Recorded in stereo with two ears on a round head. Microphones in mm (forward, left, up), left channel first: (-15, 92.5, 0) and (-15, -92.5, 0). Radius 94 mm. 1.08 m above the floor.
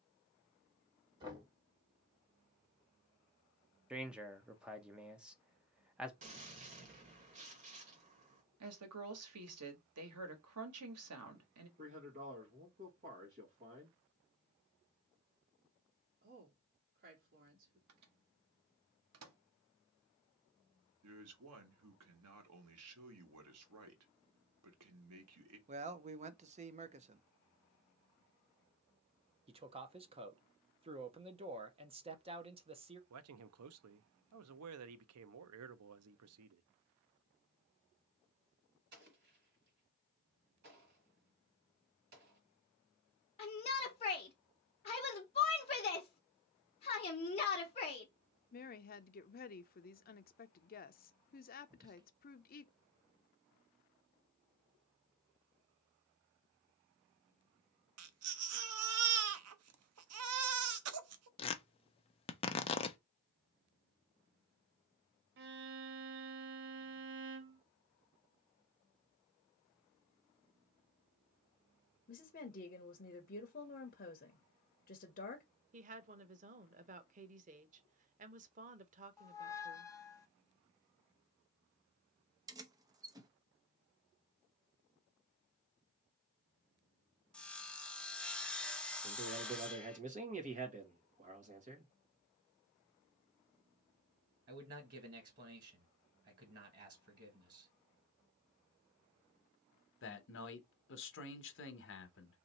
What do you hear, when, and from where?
1.2 s knocking: 20° right (ahead or behind), 1.7 m
3.9 s a man speaking: 5° right (ahead or behind), 0.7 m
6.2 s a gunshot: 35° right (ahead or behind), 1.4 m
8.6 s a woman speaking: 80° right, 1.3 m
11.8 s a man speaking: 45° right (ahead or behind), 1.7 m
16.2 s a woman speaking: 45° right (ahead or behind), 1.9 m
17.9 s a microwave: 80° right, 0.9 m
21.0 s a man speaking: 80° right, 1.2 m
25.7 s a man speaking: 35° right (ahead or behind), 0.6 m
29.5 s a man speaking: 25° right (ahead or behind), 0.7 m
33.1 s a man speaking: 80° right, 0.5 m
38.9 s an explosion: 55° right (ahead or behind), 2.5 m
43.4 s a shout: 30° left (ahead or behind), 0.9 m
48.5 s a woman speaking: 45° left (ahead or behind), 0.5 m
51.7 s whispering: 15° right (ahead or behind), 0.6 m
58.0 s a baby crying: 80° right, 0.7 m
61.4 s tearing paper: 25° left (ahead or behind), 0.5 m
65.4 s a violin: 50° right (ahead or behind), 0.7 m
72.1 s a woman speaking: 40° left (ahead or behind), 0.7 m
75.7 s a woman speaking: 35° right (ahead or behind), 0.6 m
79.2 s a squeak: 15° left (ahead or behind), 0.6 m
82.5 s keys jangling: 20° right (ahead or behind), 0.7 m
87.3 s sawing: 5° left (ahead or behind), 0.6 m
89.0 s a man speaking: 35° right (ahead or behind), 1.4 m
94.5 s a man speaking: 40° right (ahead or behind), 1.2 m
100.0 s a man speaking: 60° left (ahead or behind), 1.0 m